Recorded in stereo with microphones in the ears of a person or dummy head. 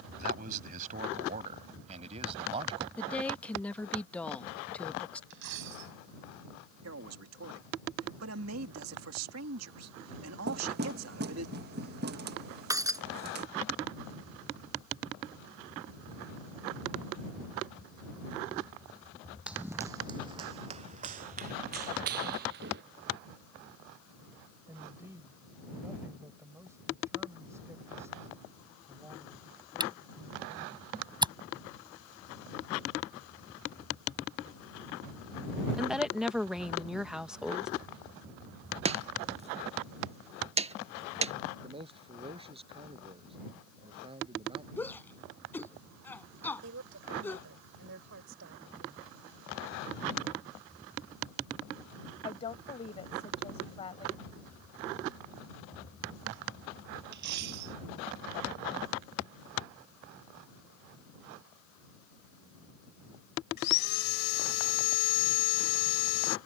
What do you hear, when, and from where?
0.2 s a man speaking: 50° right (ahead or behind); by 2.9 s 30° right (ahead or behind)
3.0 s a woman speaking: 10° left (ahead or behind)
5.3 s a dropped coin: 70° right (ahead or behind)
6.8 s a man speaking: 75° right (ahead or behind)
10.5 s knocking: 50° right (ahead or behind)
12.7 s breaking glass: 15° right (ahead or behind)
19.5 s running footsteps: 10° right (ahead or behind); by 22.8 s 60° right (ahead or behind)
24.7 s a man speaking: 15° right (ahead or behind)
29.8 s a camera shutter: 25° right (ahead or behind)
35.8 s a woman speaking: centre (ahead or behind)
38.9 s chopping: 30° right (ahead or behind)
41.6 s a man speaking: 30° right (ahead or behind)
44.8 s a shout: 10° left (ahead or behind)
46.6 s a woman speaking: 70° right (ahead or behind)
52.2 s a woman speaking: 30° left (ahead or behind)
57.1 s a dropped coin: 60° right (ahead or behind)
63.6 s sawing: 60° left (ahead or behind)